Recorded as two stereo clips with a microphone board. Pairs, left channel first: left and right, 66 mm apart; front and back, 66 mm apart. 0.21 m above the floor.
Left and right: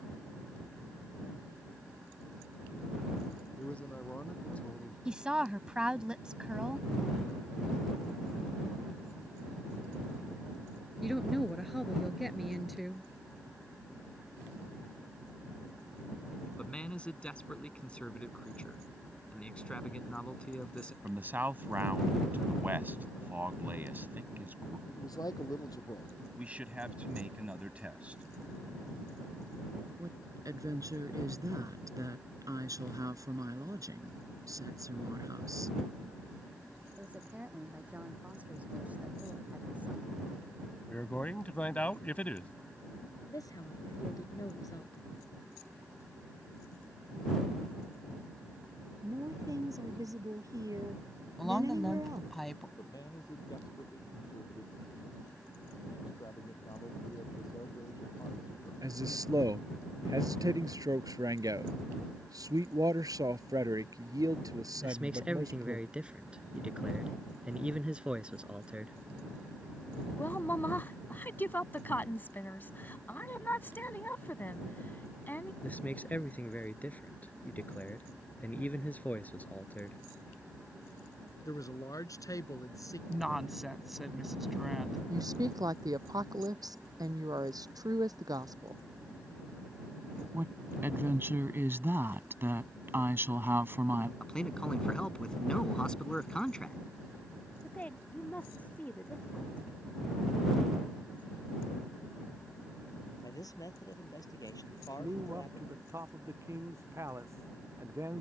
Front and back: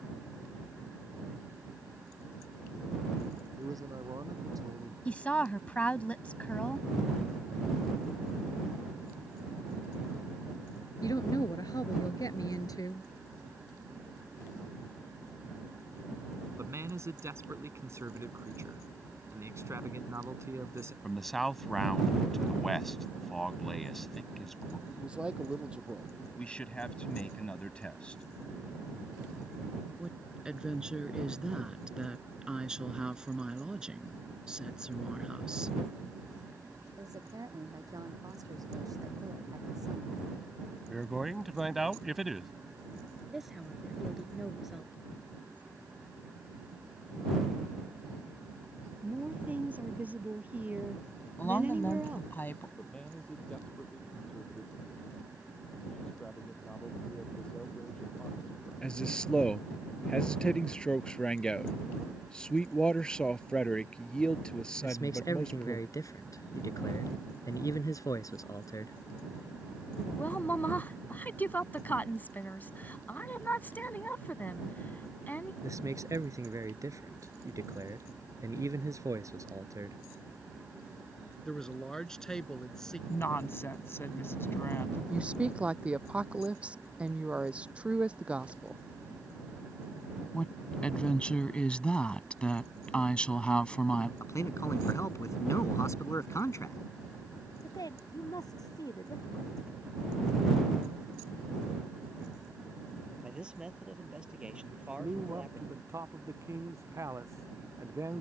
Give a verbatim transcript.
It was an ironical tone. He saw her proud lips curl. You don't know what a hobble you'll get me into. But man is a desperately conservative creature, and the extravagant novelty of this... From the south round to the west, the fog lay as thick as pork. It was like a little Gibraltar. We should have to make another test. What adventure is that, that I shall have for my lodging? Said Sir Marhaus. It was apparently by John Foster's wish that Philip had been summoned. We're going to find out if it is. This, however, yielded no result. More things are visible here along the length of the pipe. The man is a desperately conservative extravagant novelty of this outrageous monster. As the slow, hesitating strokes rang out, Sweetwater saw Frederick yield to a sudden. This makes everything very different, he declared, and even his voice was altered. Well, Mama, I give up the cotton spinners. I am not standing up for them. And this makes everything very different, he declared, and even his voice was altered. There was a large table in sick... Nonsense, said Missus Durant. You speak like the apocalypse, and you are as true as the gospel. What adventure is that, that I shall have for my... A planet calling for help with no Hospitaller of contract. But then, you must see the difference. By this method of investigation, far flew up to the top of the king's palace, and then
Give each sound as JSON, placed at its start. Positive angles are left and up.
{"t": 3.6, "sound": "a man speaking", "azimuth_deg": 160}
{"t": 5.0, "sound": "a woman speaking", "azimuth_deg": -35}
{"t": 11.0, "sound": "a woman speaking", "azimuth_deg": 0}
{"t": 16.6, "sound": "a man speaking", "azimuth_deg": 155}
{"t": 21.0, "sound": "a man speaking", "azimuth_deg": -85}
{"t": 24.9, "sound": "a man speaking", "azimuth_deg": 105}
{"t": 26.4, "sound": "a man speaking", "azimuth_deg": -50}
{"t": 30.0, "sound": "a woman speaking", "azimuth_deg": -105}
{"t": 37.0, "sound": "a woman speaking", "azimuth_deg": -160}
{"t": 40.9, "sound": "a man speaking", "azimuth_deg": 100}
{"t": 43.3, "sound": "a woman speaking", "azimuth_deg": 95}
{"t": 49.0, "sound": "a woman speaking", "azimuth_deg": -115}
{"t": 51.4, "sound": "a woman speaking", "azimuth_deg": 5}
{"t": 52.8, "sound": "a man speaking", "azimuth_deg": 75}
{"t": 58.8, "sound": "a man speaking", "azimuth_deg": -75}
{"t": 64.8, "sound": "a man speaking", "azimuth_deg": -20}
{"t": 70.2, "sound": "a woman speaking", "azimuth_deg": 45}
{"t": 75.6, "sound": "a man speaking", "azimuth_deg": 150}
{"t": 81.5, "sound": "a man speaking", "azimuth_deg": 80}
{"t": 83.1, "sound": "a woman speaking", "azimuth_deg": -5}
{"t": 85.1, "sound": "a woman speaking", "azimuth_deg": -105}
{"t": 90.3, "sound": "a woman speaking", "azimuth_deg": -65}
{"t": 94.2, "sound": "a man speaking", "azimuth_deg": 15}
{"t": 97.6, "sound": "a woman speaking", "azimuth_deg": 20}
{"t": 103.2, "sound": "a man speaking", "azimuth_deg": 105}
{"t": 104.7, "sound": "a man speaking", "azimuth_deg": -135}